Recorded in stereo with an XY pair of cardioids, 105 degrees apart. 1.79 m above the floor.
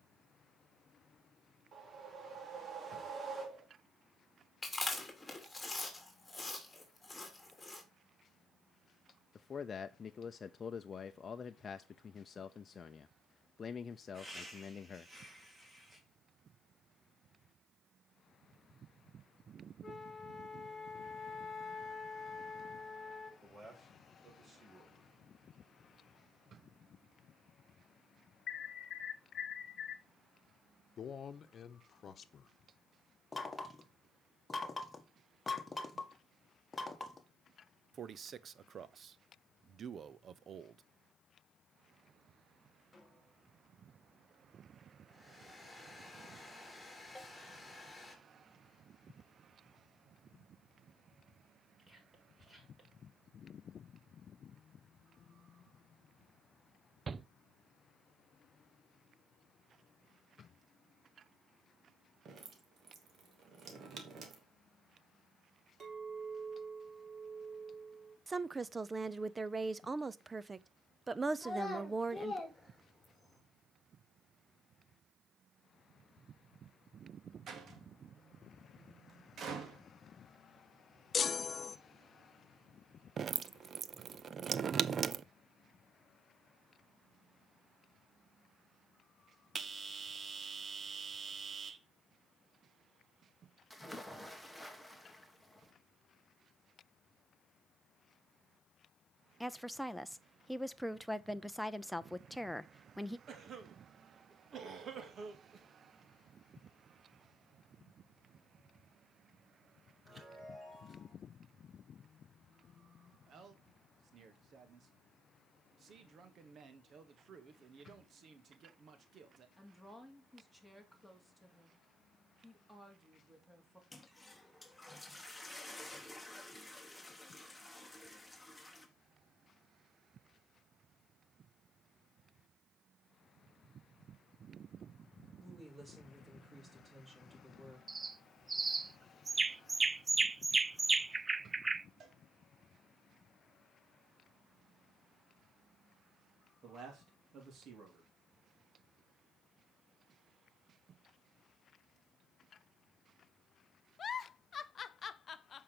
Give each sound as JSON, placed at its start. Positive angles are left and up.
{"t": 1.7, "sound": "a whoosh", "azimuth_deg": -45, "distance_m": 3.0}
{"t": 4.6, "sound": "chewing", "azimuth_deg": 15, "distance_m": 3.0}
{"t": 9.3, "sound": "a man speaking", "azimuth_deg": 40, "distance_m": 0.7}
{"t": 14.1, "sound": "laughter", "azimuth_deg": -20, "distance_m": 4.0}
{"t": 19.8, "sound": "a flute", "azimuth_deg": 25, "distance_m": 1.7}
{"t": 23.4, "sound": "a man speaking", "azimuth_deg": -25, "distance_m": 5.5}
{"t": 28.5, "sound": "an alarm", "azimuth_deg": 60, "distance_m": 1.4}
{"t": 31.0, "sound": "a man speaking", "azimuth_deg": 50, "distance_m": 1.1}
{"t": 33.3, "sound": "knocking", "azimuth_deg": 25, "distance_m": 1.4}
{"t": 37.9, "sound": "a man speaking", "azimuth_deg": -50, "distance_m": 0.8}
{"t": 42.9, "sound": "a snare drum", "azimuth_deg": 15, "distance_m": 4.5}
{"t": 45.1, "sound": "a hair dryer", "azimuth_deg": 25, "distance_m": 4.0}
{"t": 47.1, "sound": "a snare drum", "azimuth_deg": 15, "distance_m": 5.5}
{"t": 51.8, "sound": "whispering", "azimuth_deg": -20, "distance_m": 6.5}
{"t": 57.1, "sound": "a shout", "azimuth_deg": -35, "distance_m": 0.6}
{"t": 62.2, "sound": "dripping", "azimuth_deg": -50, "distance_m": 2.5}
{"t": 65.8, "sound": "a clink", "azimuth_deg": -40, "distance_m": 4.0}
{"t": 68.3, "sound": "a woman speaking", "azimuth_deg": -25, "distance_m": 0.7}
{"t": 71.4, "sound": "a child speaking", "azimuth_deg": 10, "distance_m": 5.0}
{"t": 77.5, "sound": "a door slam", "azimuth_deg": -55, "distance_m": 2.5}
{"t": 81.1, "sound": "a chime", "azimuth_deg": 40, "distance_m": 0.7}
{"t": 83.2, "sound": "dripping", "azimuth_deg": -45, "distance_m": 0.5}
{"t": 89.5, "sound": "a bell", "azimuth_deg": -40, "distance_m": 1.5}
{"t": 93.7, "sound": "a splash", "azimuth_deg": 0, "distance_m": 1.7}
{"t": 99.4, "sound": "a woman speaking", "azimuth_deg": 0, "distance_m": 0.7}
{"t": 103.3, "sound": "a cough", "azimuth_deg": -55, "distance_m": 2.0}
{"t": 110.0, "sound": "a chime", "azimuth_deg": -25, "distance_m": 6.5}
{"t": 113.3, "sound": "a man speaking", "azimuth_deg": -55, "distance_m": 1.6}
{"t": 119.6, "sound": "a woman speaking", "azimuth_deg": -5, "distance_m": 3.0}
{"t": 123.9, "sound": "a toilet flushing", "azimuth_deg": 10, "distance_m": 1.8}
{"t": 135.4, "sound": "a woman speaking", "azimuth_deg": -15, "distance_m": 6.5}
{"t": 137.9, "sound": "a bird", "azimuth_deg": -25, "distance_m": 0.5}
{"t": 142.0, "sound": "a cowbell", "azimuth_deg": -50, "distance_m": 2.5}
{"t": 146.6, "sound": "a man speaking", "azimuth_deg": -50, "distance_m": 3.0}
{"t": 154.0, "sound": "a giggle", "azimuth_deg": 45, "distance_m": 0.6}